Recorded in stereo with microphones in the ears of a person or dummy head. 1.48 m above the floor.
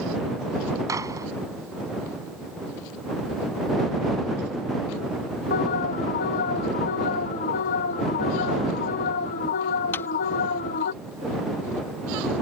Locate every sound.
0.9 s a gunshot: 20° right (ahead or behind)
5.5 s an alarm: 55° left (ahead or behind)
9.9 s a clap: 10° left (ahead or behind)